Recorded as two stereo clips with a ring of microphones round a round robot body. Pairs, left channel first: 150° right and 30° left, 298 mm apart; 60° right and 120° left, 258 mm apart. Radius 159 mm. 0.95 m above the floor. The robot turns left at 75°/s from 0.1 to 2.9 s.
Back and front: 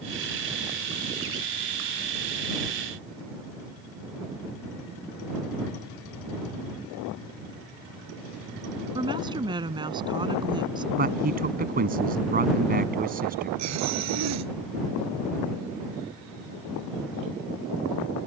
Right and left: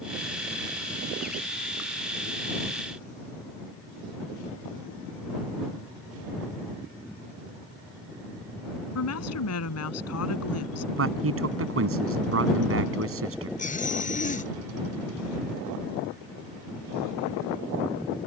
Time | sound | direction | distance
8.9 | a woman speaking | 45° right | ?
11.0 | a man speaking | 90° left | ?
13.6 | a zipper | straight ahead | ?